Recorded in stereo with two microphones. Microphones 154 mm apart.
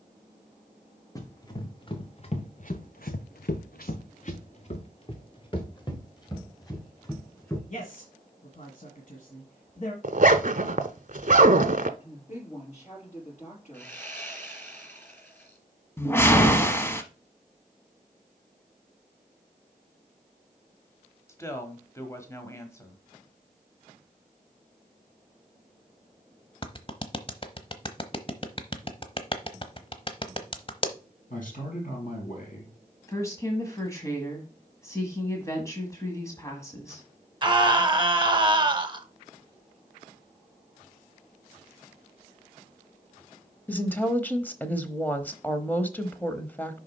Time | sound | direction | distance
1.1 | running footsteps | 20° left (ahead or behind) | 2.5 m
7.7 | a man speaking | 55° left (ahead or behind) | 1.7 m
10.0 | a zipper | 60° right (ahead or behind) | 0.7 m
12.0 | a woman speaking | 50° left (ahead or behind) | 5 m
13.7 | sawing | 15° left (ahead or behind) | 3.5 m
16.0 | a whoosh | 15° left (ahead or behind) | 1.0 m
21.3 | a woman speaking | 20° left (ahead or behind) | 1.2 m
26.6 | a clap | 35° left (ahead or behind) | 0.9 m
31.3 | a man speaking | 60° left (ahead or behind) | 5 m
33.1 | a woman speaking | 20° left (ahead or behind) | 1.8 m
37.4 | a scream | 30° right (ahead or behind) | 1.0 m
43.7 | a woman speaking | 10° left (ahead or behind) | 1.0 m